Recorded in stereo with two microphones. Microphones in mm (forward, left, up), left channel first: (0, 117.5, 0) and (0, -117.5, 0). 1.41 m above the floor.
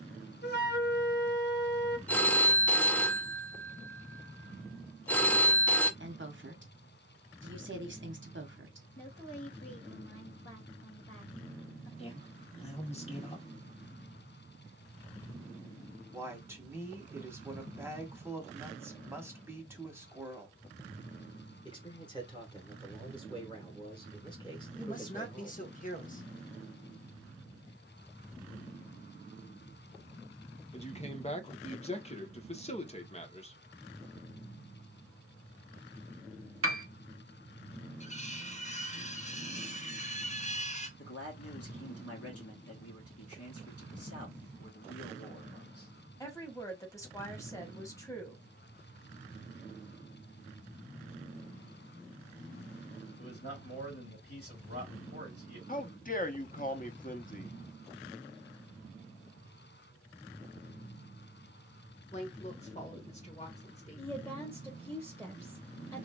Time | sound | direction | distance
0.4 | a flute | 45° left (ahead or behind) | 1.3 m
2.1 | a phone ringing | 5° left (ahead or behind) | 0.8 m
6.0 | a woman speaking | 55° right (ahead or behind) | 1.2 m
8.9 | a woman speaking | 70° left (ahead or behind) | 2.5 m
12.0 | a man speaking | 25° left (ahead or behind) | 1.7 m
16.1 | a woman speaking | 10° right (ahead or behind) | 1.4 m
21.6 | a man speaking | 20° left (ahead or behind) | 1.2 m
24.8 | a man speaking | 35° left (ahead or behind) | 1.3 m
30.7 | a man speaking | 25° left (ahead or behind) | 1.1 m
36.6 | a piano | 70° right (ahead or behind) | 0.7 m
38.0 | cutlery clinking | 30° left (ahead or behind) | 1.0 m
41.0 | a man speaking | 85° left | 2 m
46.2 | a woman speaking | 15° left (ahead or behind) | 1.6 m
53.2 | a man speaking | 80° left | 3 m
55.7 | a man speaking | 35° left (ahead or behind) | 0.9 m
62.1 | a woman speaking | 30° left (ahead or behind) | 1.9 m
64.0 | a woman speaking | 10° left (ahead or behind) | 1.1 m